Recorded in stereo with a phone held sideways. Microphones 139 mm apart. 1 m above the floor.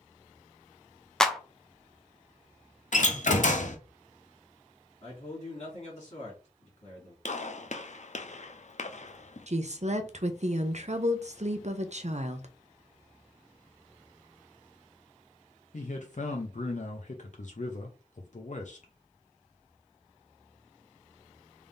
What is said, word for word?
I told you nothing of the sort, declared them. She slept with the untroubled sleep of a child. He had found Brunau Hecate's river of the west.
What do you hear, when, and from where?
1.2 s a clap: 5° left (ahead or behind), 0.6 m
2.9 s a door slam: 65° left (ahead or behind), 0.6 m
5.0 s a man speaking: 55° left (ahead or behind), 1.9 m
7.2 s a gunshot: 55° left (ahead or behind), 0.5 m
9.5 s a woman speaking: 55° right (ahead or behind), 0.6 m
15.7 s a man speaking: 60° left (ahead or behind), 0.6 m